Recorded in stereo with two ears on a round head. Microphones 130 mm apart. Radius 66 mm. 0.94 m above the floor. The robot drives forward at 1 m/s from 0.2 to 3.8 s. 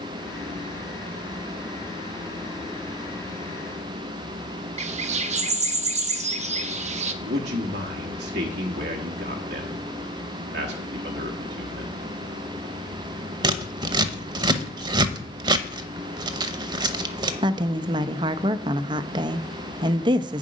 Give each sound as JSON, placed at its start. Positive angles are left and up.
{"t": 4.8, "sound": "a bird", "side_deg": -50, "distance_m": 0.8}
{"t": 7.2, "sound": "a man speaking", "side_deg": -75, "distance_m": 1.1}
{"t": 13.4, "sound": "scissors", "side_deg": -30, "distance_m": 0.8}
{"t": 17.4, "sound": "a woman speaking", "side_deg": -30, "distance_m": 0.6}